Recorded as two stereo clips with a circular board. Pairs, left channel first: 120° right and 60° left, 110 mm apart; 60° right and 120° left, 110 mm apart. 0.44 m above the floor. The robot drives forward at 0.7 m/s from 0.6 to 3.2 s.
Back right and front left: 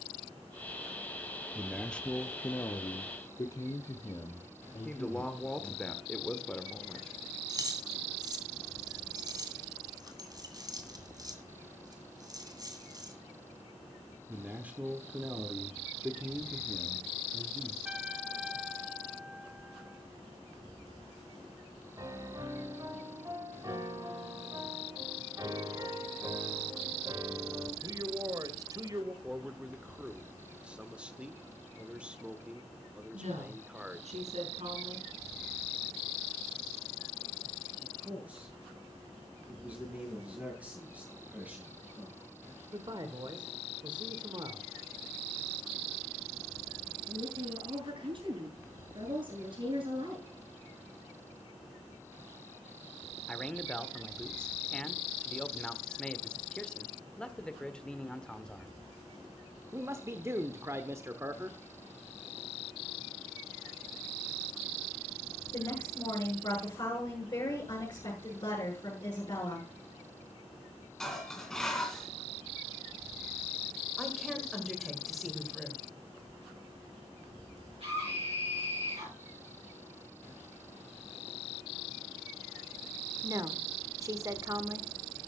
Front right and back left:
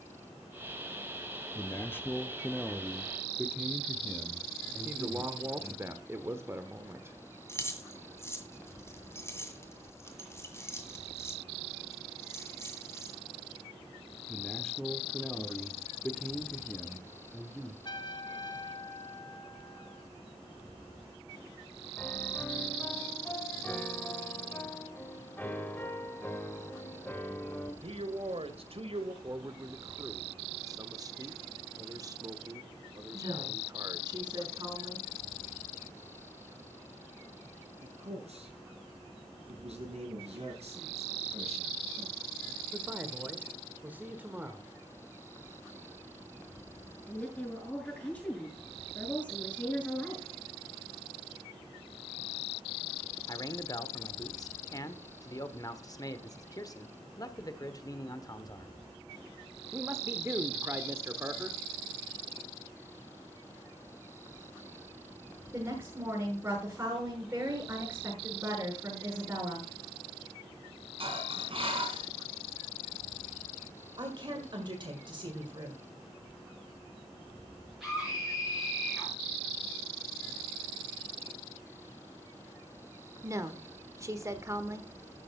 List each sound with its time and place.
1.6 s a man speaking: 30° right, 0.9 m; by 5.8 s 165° right, 1.1 m
4.8 s a woman speaking: 165° left, 1.0 m
7.5 s keys jangling: 5° left, 2 m
14.3 s a man speaking: 10° left, 1.3 m
17.9 s a trumpet: 20° right, 1.0 m
22.0 s a piano: 10° left, 1.6 m
27.8 s a man speaking: 110° left, 1.7 m
29.2 s a man speaking: 135° left, 1.0 m
33.1 s a woman speaking: 70° left, 5 m
37.8 s a man speaking: 140° left, 6 m
42.7 s a man speaking: 55° left, 1.6 m
47.1 s a woman speaking: 15° left, 7 m
53.3 s a man speaking: 45° right, 1.1 m
59.7 s a man speaking: 90° left, 1.1 m
65.5 s a woman speaking: 175° right, 6.5 m
71.0 s dishes clattering: 155° left, 3 m
74.0 s a woman speaking: 150° left, 2 m
77.8 s a scream: 30° left, 5.5 m
83.2 s a woman speaking: 85° left, 1.4 m